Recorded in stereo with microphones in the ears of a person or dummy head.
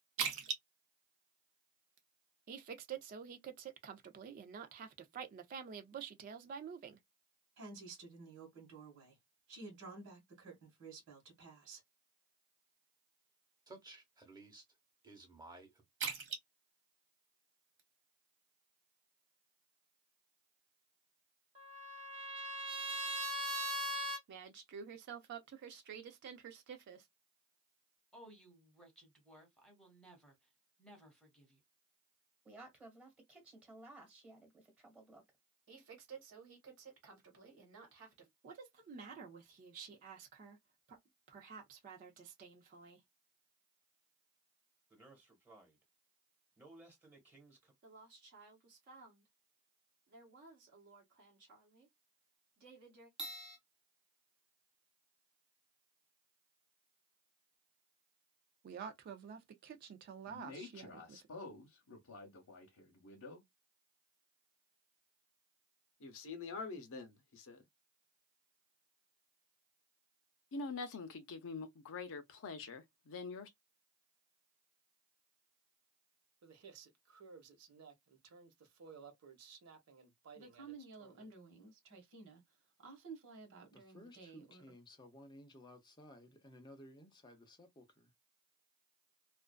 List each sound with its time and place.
0.2 s a splash: 65° right (ahead or behind), 0.7 m
2.5 s a woman speaking: 45° right (ahead or behind), 0.6 m
7.6 s a woman speaking: 65° right (ahead or behind), 1.3 m
13.7 s a man speaking: 20° right (ahead or behind), 0.8 m
16.0 s a splash: 65° right (ahead or behind), 1.6 m
21.6 s a trumpet: 30° right (ahead or behind), 0.7 m
24.3 s a woman speaking: 60° right (ahead or behind), 0.7 m
28.1 s a woman speaking: 5° left (ahead or behind), 1.3 m
32.5 s a woman speaking: 5° right (ahead or behind), 1.4 m
35.7 s a woman speaking: 70° right (ahead or behind), 1.5 m
38.4 s a woman speaking: 45° right (ahead or behind), 0.8 m
44.9 s a man speaking: 10° right (ahead or behind), 1.4 m
47.8 s a woman speaking: 45° right (ahead or behind), 0.9 m
53.2 s a bell: 5° right (ahead or behind), 0.9 m
58.6 s a woman speaking: 50° right (ahead or behind), 0.5 m
60.3 s a man speaking: 70° left (ahead or behind), 0.8 m
66.0 s a man speaking: 75° left (ahead or behind), 0.7 m
70.5 s a woman speaking: 65° left (ahead or behind), 0.5 m
76.4 s a man speaking: 80° right, 1.0 m
80.3 s a woman speaking: 70° right (ahead or behind), 1.3 m
83.7 s a man speaking: 25° left (ahead or behind), 0.6 m